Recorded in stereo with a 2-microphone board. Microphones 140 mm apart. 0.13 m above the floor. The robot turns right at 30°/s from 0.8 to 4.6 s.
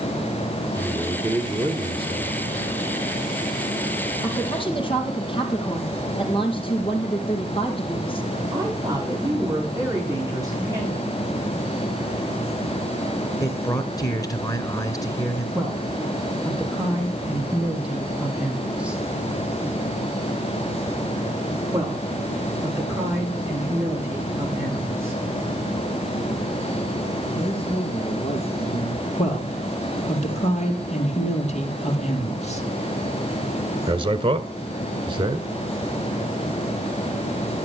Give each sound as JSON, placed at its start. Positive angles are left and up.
{"t": 0.7, "sound": "a man speaking", "azimuth_deg": -155, "distance_m": 2.0}
{"t": 4.2, "sound": "a woman speaking", "side_deg": 30, "distance_m": 5.5}
{"t": 8.5, "sound": "a woman speaking", "side_deg": -25, "distance_m": 8.0}
{"t": 13.4, "sound": "a man speaking", "side_deg": 25, "distance_m": 1.8}
{"t": 15.6, "sound": "a man speaking", "side_deg": -10, "distance_m": 4.0}
{"t": 21.7, "sound": "a man speaking", "side_deg": -20, "distance_m": 7.5}
{"t": 27.4, "sound": "a man speaking", "side_deg": 40, "distance_m": 2.5}
{"t": 29.2, "sound": "a man speaking", "side_deg": 50, "distance_m": 4.0}
{"t": 33.9, "sound": "a man speaking", "side_deg": -35, "distance_m": 1.5}